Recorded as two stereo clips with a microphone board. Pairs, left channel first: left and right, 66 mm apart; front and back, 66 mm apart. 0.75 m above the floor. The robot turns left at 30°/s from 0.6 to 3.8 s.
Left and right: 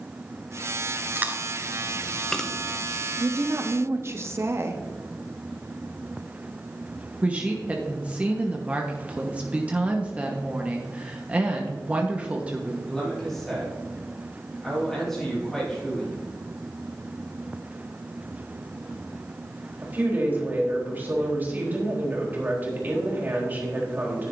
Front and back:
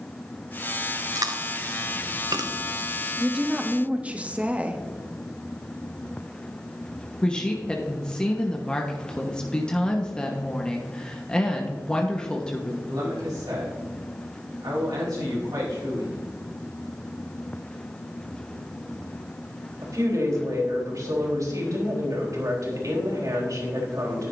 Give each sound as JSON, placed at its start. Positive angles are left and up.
{"t": 1.1, "sound": "chewing", "azimuth_deg": -150, "distance_m": 0.8}
{"t": 3.2, "sound": "a woman speaking", "azimuth_deg": -100, "distance_m": 1.0}
{"t": 7.2, "sound": "a woman speaking", "azimuth_deg": -55, "distance_m": 1.1}
{"t": 12.9, "sound": "a man speaking", "azimuth_deg": 175, "distance_m": 3.5}
{"t": 19.8, "sound": "a woman speaking", "azimuth_deg": -150, "distance_m": 3.5}